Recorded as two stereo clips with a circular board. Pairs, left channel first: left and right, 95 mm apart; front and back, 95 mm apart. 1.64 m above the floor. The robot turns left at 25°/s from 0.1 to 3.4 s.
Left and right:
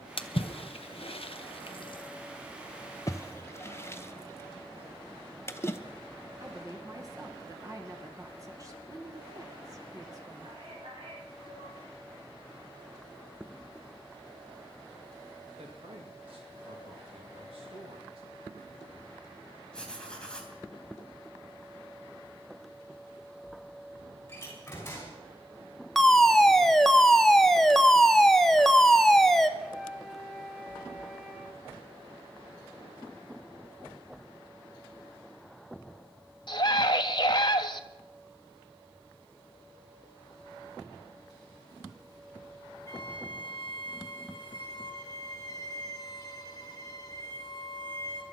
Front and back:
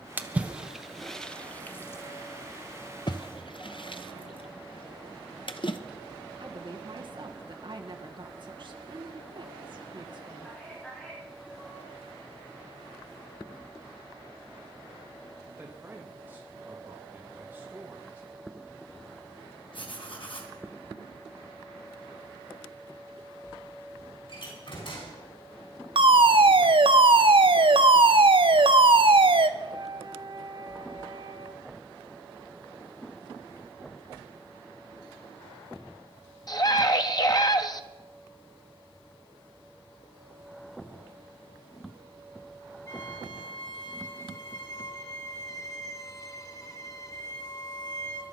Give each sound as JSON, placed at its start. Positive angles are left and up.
{"t": 0.2, "sound": "a splash", "azimuth_deg": 110, "distance_m": 0.9}
{"t": 6.4, "sound": "a woman speaking", "azimuth_deg": -145, "distance_m": 1.7}
{"t": 10.4, "sound": "a man speaking", "azimuth_deg": -80, "distance_m": 4.0}
{"t": 15.6, "sound": "a man speaking", "azimuth_deg": -110, "distance_m": 2.5}
{"t": 19.7, "sound": "writing", "azimuth_deg": 10, "distance_m": 2.5}
{"t": 24.3, "sound": "a door slam", "azimuth_deg": 25, "distance_m": 5.5}
{"t": 25.9, "sound": "a fire alarm", "azimuth_deg": 175, "distance_m": 0.9}
{"t": 29.6, "sound": "a flute", "azimuth_deg": -175, "distance_m": 1.5}
{"t": 36.5, "sound": "a scream", "azimuth_deg": 50, "distance_m": 1.0}
{"t": 42.9, "sound": "a violin", "azimuth_deg": 45, "distance_m": 2.5}